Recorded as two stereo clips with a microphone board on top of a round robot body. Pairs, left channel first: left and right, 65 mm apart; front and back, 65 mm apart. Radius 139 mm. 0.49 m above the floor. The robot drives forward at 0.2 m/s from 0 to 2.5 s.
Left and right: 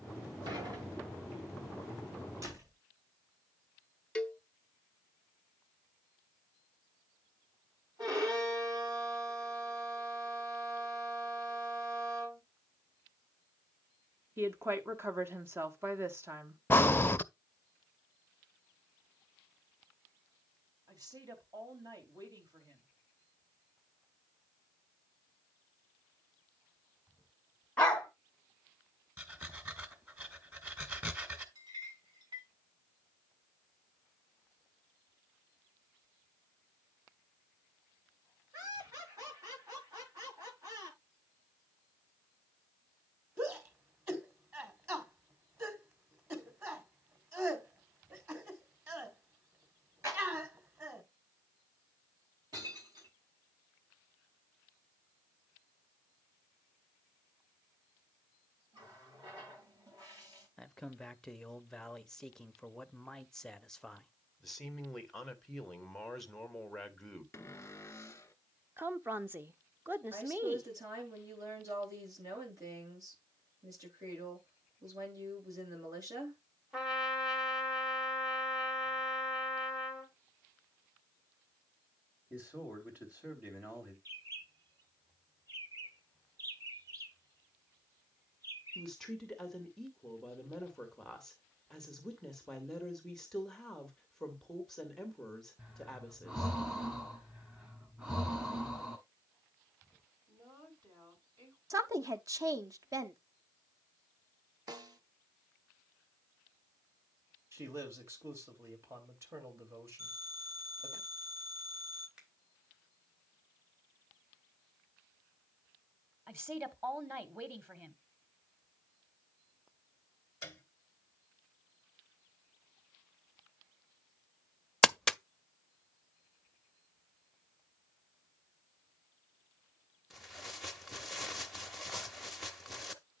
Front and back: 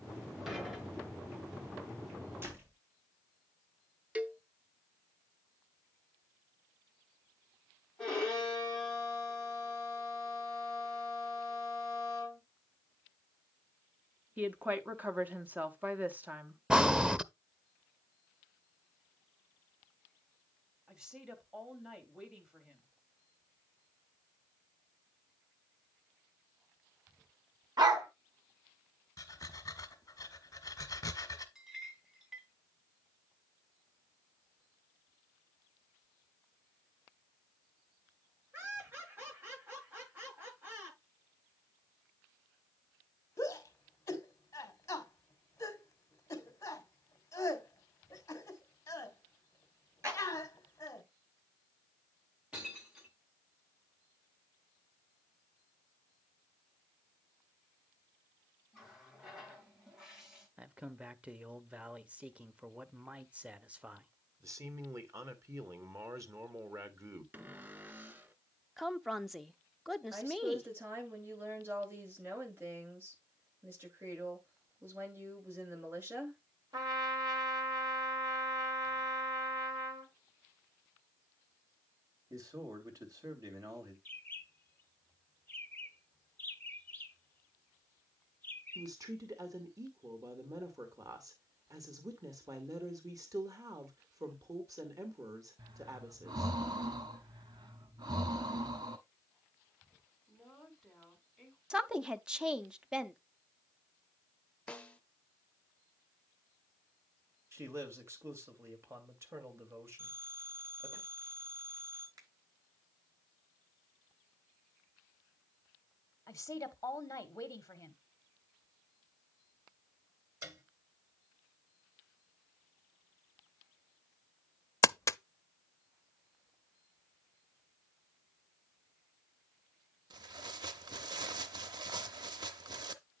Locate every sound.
0.5 s dishes clattering: 100° right, 6 m
2.4 s a door slam: 130° right, 4 m
4.2 s a cowbell: 140° left, 0.7 m
8.0 s a violin: 80° right, 5 m
14.4 s a woman speaking: 125° right, 1.4 m
16.7 s breathing: 110° left, 0.6 m
20.9 s a woman speaking: 105° right, 3 m
27.8 s a dog barking: 165° left, 1.8 m
29.2 s breathing: 30° right, 1.9 m
31.6 s a clink: 100° right, 2.5 m
38.5 s laughter: 120° right, 7 m
43.4 s a shout: 45° right, 3 m
50.0 s a clap: 140° right, 7 m
52.5 s breaking glass: 105° right, 7 m
58.7 s a running tap: 100° right, 6 m
60.6 s a man speaking: 155° left, 0.9 m
64.4 s a man speaking: 175° left, 1.7 m
67.3 s a cupboard door: 130° left, 1.6 m
68.8 s a woman speaking: 95° right, 0.9 m
70.1 s a woman speaking: 125° right, 7 m
76.7 s a trumpet: 170° right, 2.5 m
82.3 s a man speaking: 150° right, 3 m
84.0 s a bird: 65° right, 1.7 m
88.8 s a woman speaking: 175° left, 2 m
95.6 s breathing: 170° right, 1.0 m
100.3 s a woman speaking: 90° right, 6 m
101.7 s a woman speaking: 105° right, 1.1 m
104.7 s a snare drum: 75° right, 0.9 m
107.5 s a man speaking: 135° right, 3 m
110.0 s a phone ringing: 125° right, 7 m
112.2 s a finger snap: 165° right, 2.5 m
116.3 s a woman speaking: 35° right, 1.6 m
120.4 s a piano: 145° left, 1.4 m
124.8 s crumpling: 10° left, 0.5 m
130.1 s tearing paper: straight behind, 0.6 m